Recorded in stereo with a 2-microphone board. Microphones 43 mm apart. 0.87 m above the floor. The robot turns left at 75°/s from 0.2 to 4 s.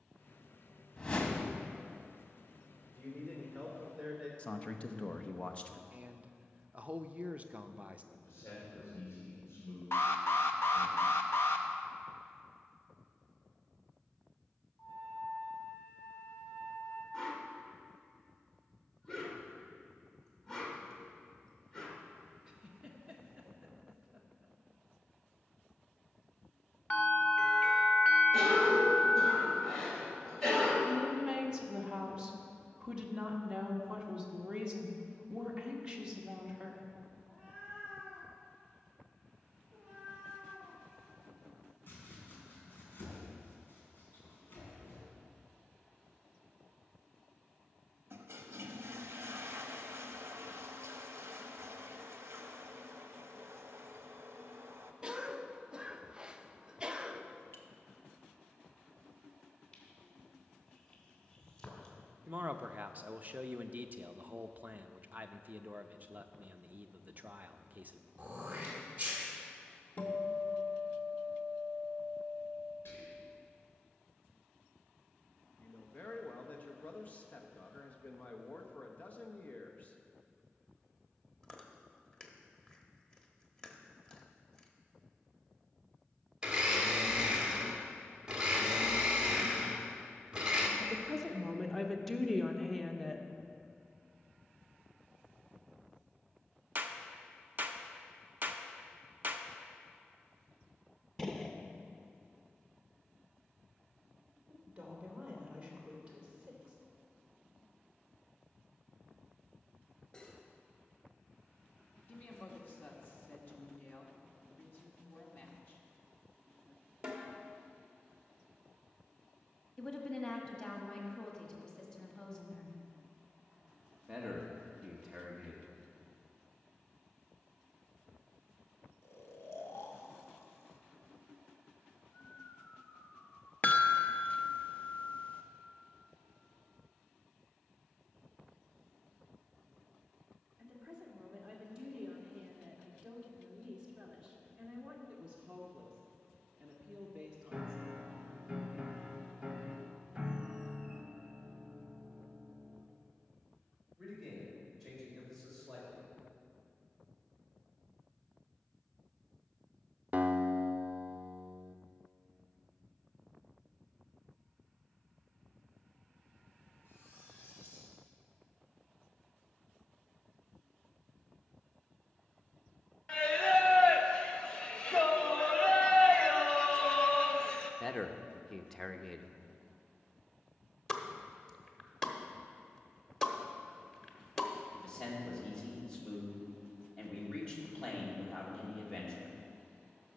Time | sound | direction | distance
1.0 | a whoosh | 165° left | 1.3 m
3.0 | a man speaking | 60° left | 3 m
4.4 | a man speaking | 30° left (ahead or behind) | 0.8 m
5.9 | a man speaking | 35° right (ahead or behind) | 0.6 m
8.1 | a man speaking | 80° left | 2.5 m
9.9 | an alarm | 65° left (ahead or behind) | 0.8 m
14.8 | a flute | 60° left (ahead or behind) | 5 m
17.1 | a whoosh | 15° left (ahead or behind) | 1.7 m
22.5 | a giggle | 20° right (ahead or behind) | 1.1 m
26.9 | a bell | 30° left (ahead or behind) | 1.4 m
28.3 | a cough | 15° left (ahead or behind) | 4.5 m
30.8 | a woman speaking | 20° right (ahead or behind) | 1.5 m
37.2 | a cat meowing | 15° right (ahead or behind) | 3.5 m
41.9 | chopping | 50° left (ahead or behind) | 4 m
48.1 | a toilet flushing | 70° right (ahead or behind) | 0.8 m
55.0 | a cough | 20° right (ahead or behind) | 0.5 m
57.5 | a clink | 70° left (ahead or behind) | 0.8 m
59.7 | crushing | 25° left (ahead or behind) | 2 m
62.3 | a man speaking | 40° right (ahead or behind) | 0.6 m
68.2 | throat clearing | 30° right (ahead or behind) | 2.5 m
70.0 | a guitar | 35° left (ahead or behind) | 1.3 m
72.8 | whispering | 60° left (ahead or behind) | 4 m
75.6 | a man speaking | 35° left (ahead or behind) | 1.1 m
81.4 | chewing | 20° left (ahead or behind) | 1.2 m
86.4 | a blender | 15° right (ahead or behind) | 1.8 m
90.8 | a woman speaking | 5° left (ahead or behind) | 0.9 m
96.8 | a clap | 40° right (ahead or behind) | 0.8 m
101.2 | a gunshot | 5° left (ahead or behind) | 0.9 m
104.5 | a woman speaking | 20° right (ahead or behind) | 3 m
110.1 | cutlery clinking | 20° left (ahead or behind) | 2.5 m
112.1 | a woman speaking | 40° left (ahead or behind) | 1.6 m
117.0 | a snare drum | 20° right (ahead or behind) | 1.6 m
119.8 | a woman speaking | 20° left (ahead or behind) | 1.5 m
124.1 | a man speaking | 5° right (ahead or behind) | 1.2 m
129.0 | snoring | 75° left (ahead or behind) | 1.0 m
133.6 | a chime | 35° left (ahead or behind) | 0.7 m
140.6 | a woman speaking | 20° right (ahead or behind) | 2.0 m
145.1 | a woman speaking | 20° right (ahead or behind) | 1.0 m
147.5 | a piano | 20° right (ahead or behind) | 0.9 m
154.0 | a man speaking | centre (ahead or behind) | 4.5 m
160.1 | a guitar | 40° right (ahead or behind) | 0.5 m
166.8 | cutlery clinking | 60° left (ahead or behind) | 3.5 m
173.1 | singing | 25° left (ahead or behind) | 0.8 m
177.8 | a man speaking | 10° left (ahead or behind) | 0.6 m
180.9 | a pop | 15° left (ahead or behind) | 1.0 m
184.7 | a man speaking | 20° left (ahead or behind) | 2.5 m